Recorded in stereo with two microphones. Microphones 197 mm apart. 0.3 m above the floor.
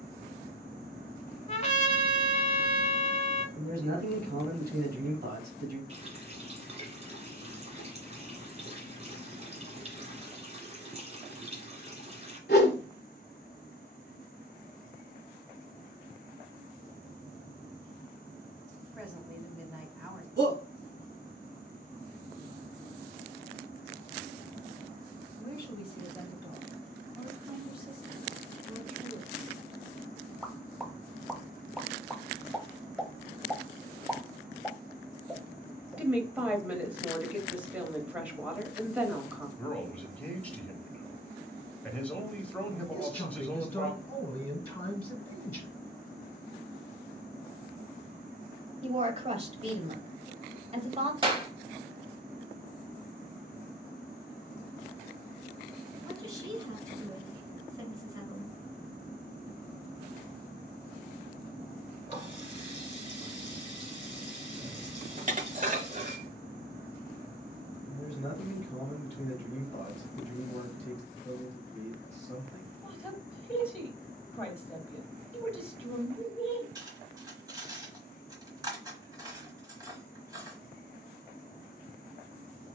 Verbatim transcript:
And there's nothing in common between the dream thoughts. The dream Presently the midnight hours. Oh! Where shall we see the better dog? Or the kinder sister? Or a truer? Give me five minutes more to get this film in fresh water, and then I'll come. The girl was engaged to him, you know, and has only thrown him off since his own problem. Only in times of danger. He wore a crushed, beaten look, as if all. What does she have to do with you? Said Missus Evelyn. There's nothing in common between the dream thoughts. The dream work takes the trouble to create something. What a pity, cried Sepia. You were destroying your name.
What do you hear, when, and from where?
1.5 s a trumpet: 40° left (ahead or behind), 0.7 m
3.5 s a man speaking: 50° right (ahead or behind), 1.5 m
5.9 s a running tap: 35° right (ahead or behind), 1.8 m
12.5 s a whoosh: 60° left (ahead or behind), 1.1 m
18.9 s a woman speaking: 10° right (ahead or behind), 1.5 m
20.4 s a shout: 60° right (ahead or behind), 2.5 m
25.4 s a woman speaking: 35° right (ahead or behind), 2 m
30.4 s a pop: centre (ahead or behind), 0.8 m
36.0 s a woman speaking: 5° right (ahead or behind), 1.1 m
39.6 s a man speaking: 5° left (ahead or behind), 1.0 m
42.9 s a man speaking: 20° left (ahead or behind), 1.3 m
48.8 s a woman speaking: 35° right (ahead or behind), 1.1 m
51.2 s a clap: 30° right (ahead or behind), 0.9 m
56.0 s a woman speaking: 20° right (ahead or behind), 1.6 m
62.1 s a running tap: 30° right (ahead or behind), 2 m
65.2 s dishes clattering: 45° right (ahead or behind), 0.9 m
67.9 s a man speaking: 35° left (ahead or behind), 1.4 m
72.8 s a woman speaking: 15° left (ahead or behind), 1.2 m
76.8 s cutlery clinking: 20° right (ahead or behind), 1.1 m